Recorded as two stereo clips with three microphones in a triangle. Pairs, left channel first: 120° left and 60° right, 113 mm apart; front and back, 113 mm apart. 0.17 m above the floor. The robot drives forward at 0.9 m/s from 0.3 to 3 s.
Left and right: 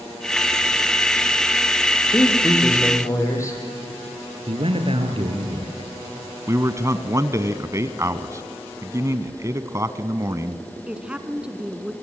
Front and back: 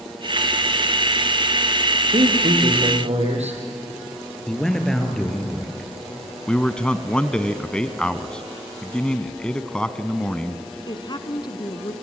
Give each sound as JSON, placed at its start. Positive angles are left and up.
{"t": 2.0, "sound": "a man speaking", "azimuth_deg": -175, "distance_m": 4.5}
{"t": 4.5, "sound": "a man speaking", "azimuth_deg": -85, "distance_m": 2.5}
{"t": 6.5, "sound": "a man speaking", "azimuth_deg": -70, "distance_m": 1.1}
{"t": 10.9, "sound": "a woman speaking", "azimuth_deg": 15, "distance_m": 1.4}